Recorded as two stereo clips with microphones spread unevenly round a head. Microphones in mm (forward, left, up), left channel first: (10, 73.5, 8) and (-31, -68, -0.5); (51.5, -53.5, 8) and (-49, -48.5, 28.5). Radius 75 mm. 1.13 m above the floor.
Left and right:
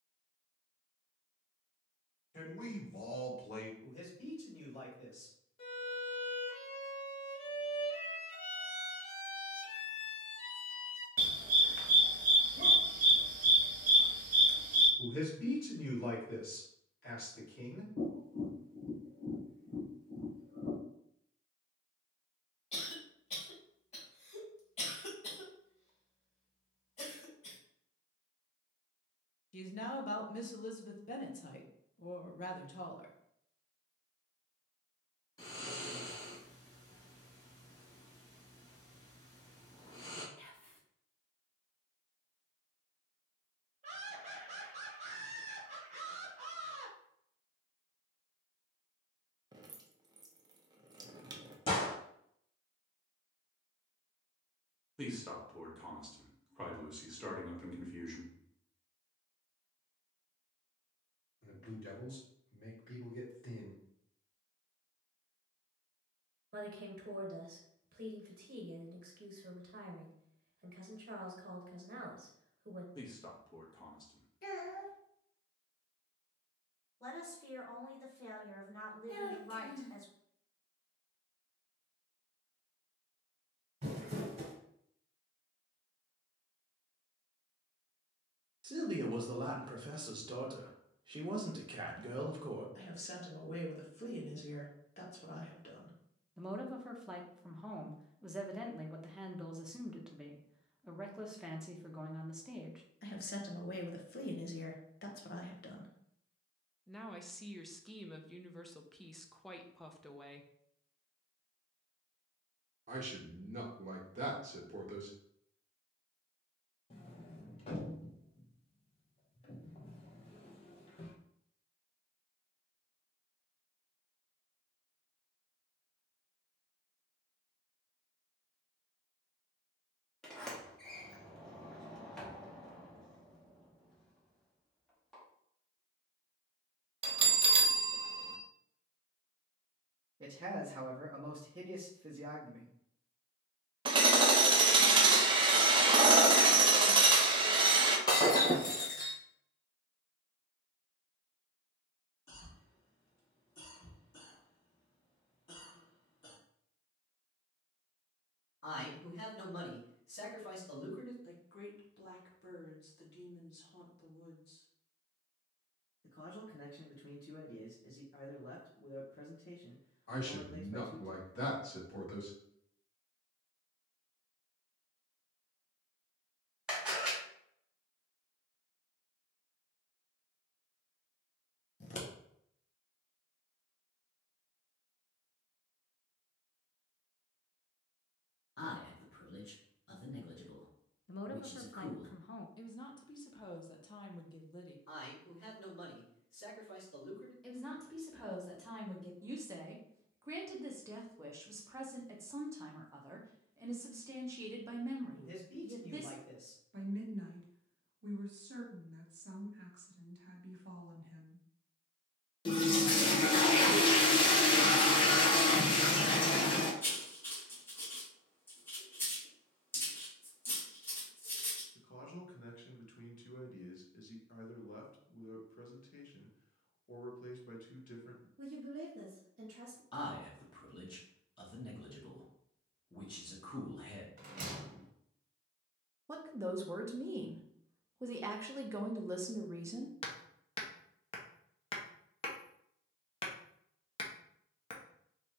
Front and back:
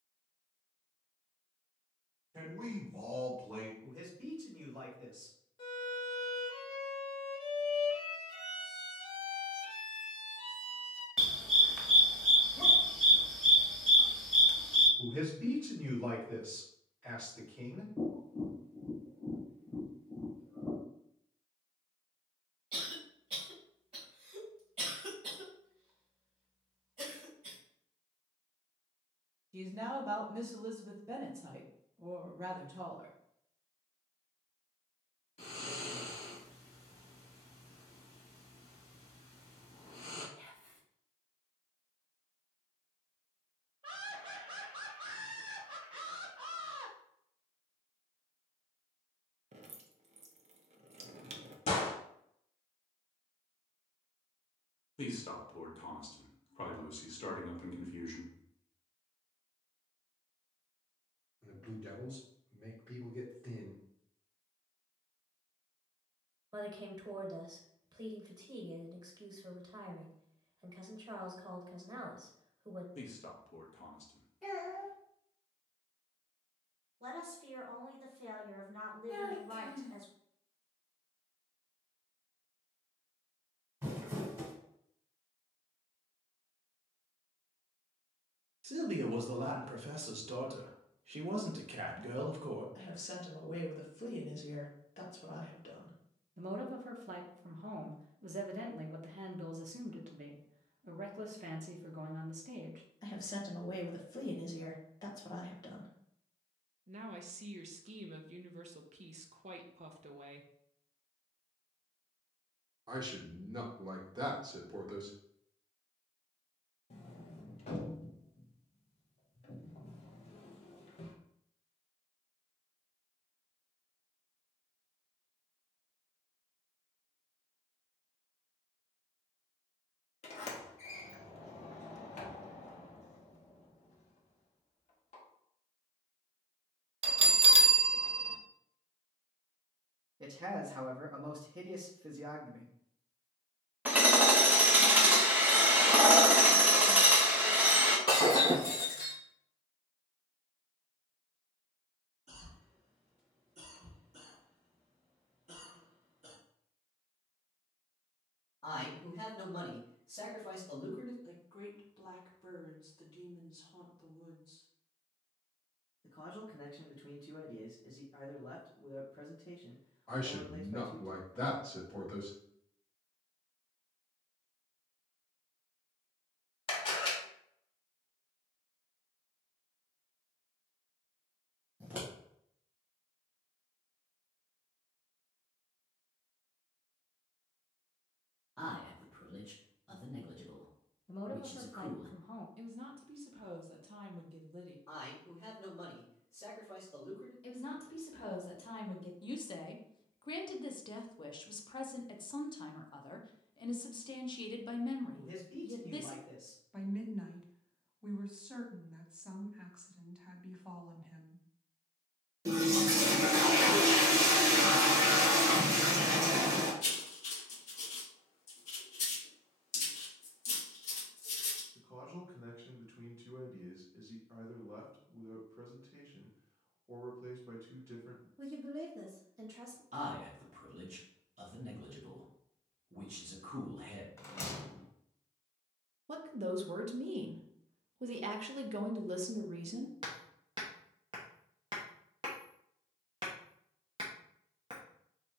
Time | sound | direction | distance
2.3 | a man speaking | 110° left | 1.9 m
3.8 | a man speaking | 120° left | 2 m
5.6 | a violin | 25° left | 0.9 m
11.2 | a dog barking | 105° right | 1.2 m
15.0 | a man speaking | 100° left | 2.0 m
18.0 | tapping | 85° left | 1.2 m
22.7 | a cough | 120° left | 2 m
29.5 | a woman speaking | 105° left | 0.8 m
35.4 | snoring | 20° left | 1.2 m
40.4 | whispering | 75° left | 2 m
43.8 | laughter | 140° right | 1.2 m
49.5 | dripping | 170° right | 0.6 m
51.7 | a gunshot | 15° left | 1.4 m
55.0 | a man speaking | 20° right | 1.2 m
61.4 | a man speaking | 75° left | 1.9 m
66.5 | a woman speaking | 130° right | 1.2 m
73.0 | a man speaking | 10° left | 0.9 m
74.4 | a child speaking | 90° left | 1.2 m
77.0 | a woman speaking | 145° left | 1.3 m
79.1 | a child speaking | 95° left | 0.5 m
83.8 | crumpling | 140° right | 1.4 m
88.6 | a man speaking | 165° right | 0.9 m
92.8 | a woman speaking | 25° left | 1.2 m
96.4 | a woman speaking | 170° left | 0.8 m
103.0 | a woman speaking | 50° left | 0.8 m
106.9 | a woman speaking | 165° left | 0.5 m
112.9 | a man speaking | 135° right | 1.1 m
116.9 | a sliding door | 20° left | 0.7 m
130.2 | a sliding door | 10° right | 0.8 m
137.0 | a bell | 155° right | 0.6 m
140.2 | a man speaking | 145° right | 0.8 m
143.8 | hammering | 145° right | 0.5 m
148.1 | breaking glass | 50° left | 1.2 m
152.3 | a cough | 130° left | 1.9 m
158.6 | a man speaking | 60° left | 2 m
161.2 | a woman speaking | 50° left | 1.6 m
166.0 | a man speaking | 45° left | 0.8 m
170.1 | a man speaking | 80° left | 2 m
176.7 | a camera shutter | 20° right | 1.2 m
181.8 | scissors | 95° left | 0.9 m
188.6 | a man speaking | 85° left | 0.9 m
191.1 | a woman speaking | 55° left | 0.5 m
192.6 | a woman speaking | 135° left | 0.6 m
194.9 | a man speaking | 70° left | 1.9 m
197.4 | a woman speaking | 15° right | 1.5 m
199.2 | a woman speaking | 35° right | 0.7 m
205.1 | a man speaking | 60° left | 1.8 m
206.7 | a woman speaking | 100° right | 1.0 m
212.4 | a toilet flushing | 115° left | 0.7 m
216.8 | writing | 5° right | 0.9 m
221.8 | a man speaking | 105° left | 1.0 m
228.4 | a woman speaking | 120° right | 0.8 m
229.9 | a man speaking | 135° left | 1.0 m
234.2 | a rattle | 70° right | 1.0 m
236.1 | a woman speaking | 175° right | 0.6 m
240.0 | hammering | 125° left | 0.7 m